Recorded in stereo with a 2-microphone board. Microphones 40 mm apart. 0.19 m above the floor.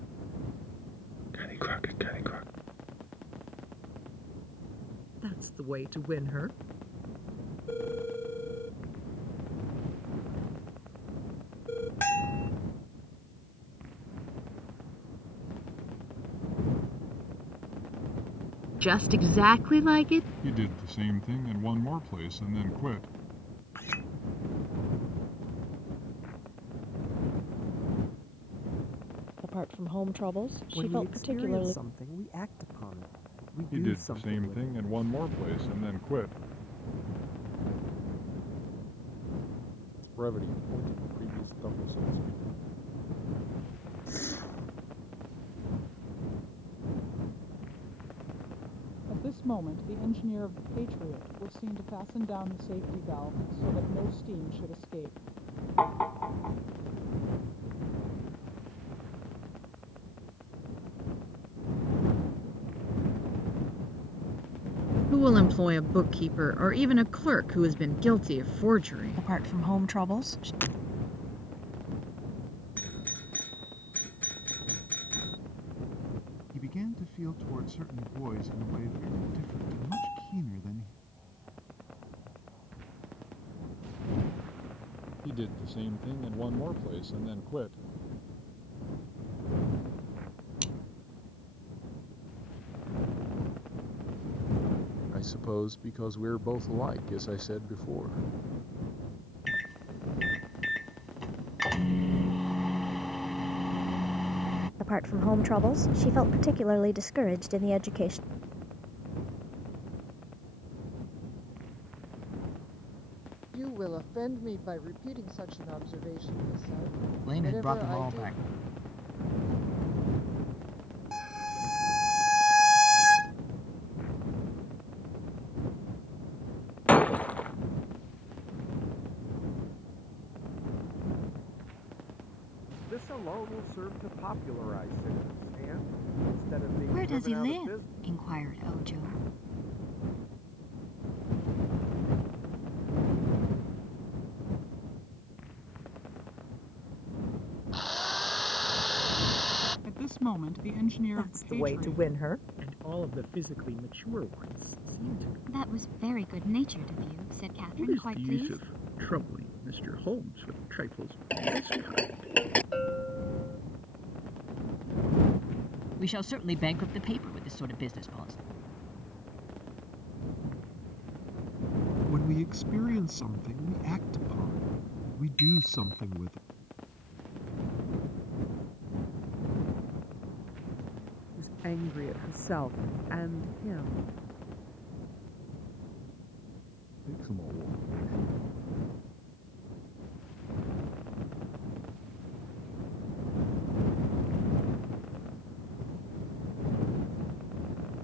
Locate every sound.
1.3 s whispering: 55° left (ahead or behind)
5.2 s a woman speaking: 55° right (ahead or behind)
7.7 s a phone ringing: 65° left (ahead or behind)
12.0 s a bell: 70° left (ahead or behind)
18.8 s a woman speaking: 35° right (ahead or behind)
20.4 s a man speaking: 15° right (ahead or behind)
23.8 s a clink: 85° left
29.4 s a woman speaking: 35° right (ahead or behind)
30.7 s a man speaking: 60° left (ahead or behind)
33.7 s a man speaking: centre (ahead or behind)
40.0 s a man speaking: 65° left (ahead or behind)
44.1 s a whoosh: 75° left (ahead or behind)
49.1 s a woman speaking: 25° left (ahead or behind)
55.8 s tapping: 40° left (ahead or behind)
65.1 s a woman speaking: 15° right (ahead or behind)
69.2 s a woman speaking: 5° right (ahead or behind)
70.6 s breaking glass: 55° left (ahead or behind)
72.8 s a doorbell: 45° left (ahead or behind)
76.5 s a man speaking: 15° left (ahead or behind)
79.9 s a bell: 75° left (ahead or behind)
85.2 s a man speaking: centre (ahead or behind)
90.6 s cutlery clinking: 25° right (ahead or behind)
95.1 s a man speaking: 20° left (ahead or behind)
99.5 s a microwave: 5° right (ahead or behind)
104.8 s a woman speaking: 10° right (ahead or behind)
113.5 s a woman speaking: 25° right (ahead or behind)
117.3 s a man speaking: 5° left (ahead or behind)
121.1 s a violin: 10° right (ahead or behind)
126.9 s breaking glass: 35° left (ahead or behind)
132.9 s a man speaking: 85° left
136.9 s a woman speaking: 20° left (ahead or behind)
147.7 s a drill: centre (ahead or behind)
149.9 s a woman speaking: 30° left (ahead or behind)
151.2 s a woman speaking: 85° left
152.6 s a man speaking: 45° right (ahead or behind)
155.5 s a woman speaking: 35° right (ahead or behind)
157.8 s a man speaking: 50° right (ahead or behind)
161.3 s dishes clattering: 40° left (ahead or behind)
162.7 s a bell: 10° left (ahead or behind)
166.0 s a man speaking: 15° left (ahead or behind)
172.1 s a man speaking: centre (ahead or behind)
175.4 s a bicycle bell: 65° left (ahead or behind)
181.4 s a woman speaking: 55° left (ahead or behind)
187.1 s a man speaking: 40° left (ahead or behind)